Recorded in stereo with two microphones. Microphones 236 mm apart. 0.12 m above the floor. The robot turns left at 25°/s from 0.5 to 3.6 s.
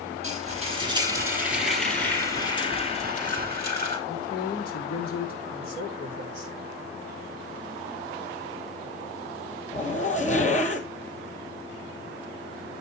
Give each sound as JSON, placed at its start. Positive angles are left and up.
{"t": 0.2, "sound": "frying", "azimuth_deg": -150, "distance_m": 3.5}
{"t": 4.1, "sound": "a man speaking", "side_deg": 75, "distance_m": 4.5}
{"t": 9.7, "sound": "a zipper", "side_deg": 30, "distance_m": 1.3}